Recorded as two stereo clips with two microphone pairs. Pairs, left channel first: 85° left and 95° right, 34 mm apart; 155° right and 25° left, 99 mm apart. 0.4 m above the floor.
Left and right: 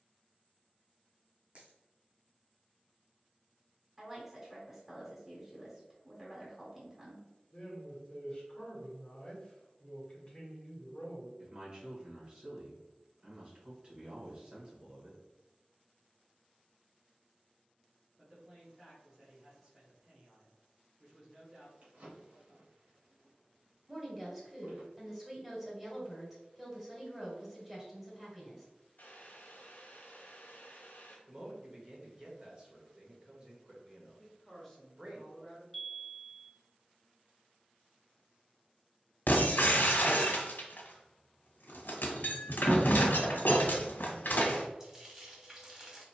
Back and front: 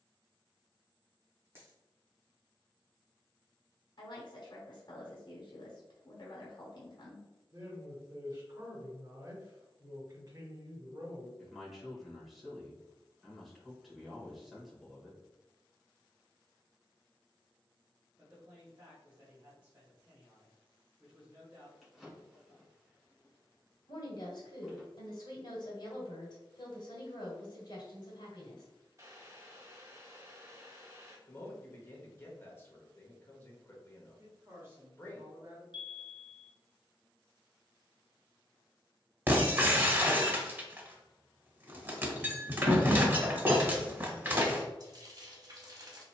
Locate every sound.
1.6 s a dropped coin: 40° right, 1.5 m
4.0 s a woman speaking: 175° right, 1.3 m
7.5 s a man speaking: 35° left, 1.8 m
11.4 s a man speaking: 70° right, 1.5 m
18.2 s a man speaking: 35° right, 1.6 m
21.8 s a drawer: 65° right, 1.7 m
23.9 s a woman speaking: 170° right, 1.6 m
29.0 s boiling: 80° left, 1.0 m
31.3 s a man speaking: 125° right, 1.1 m
34.2 s a woman speaking: 25° left, 1.3 m
35.7 s a chime: 175° left, 1.1 m
39.3 s breaking glass: 90° left, 0.8 m
44.8 s frying: 20° right, 1.0 m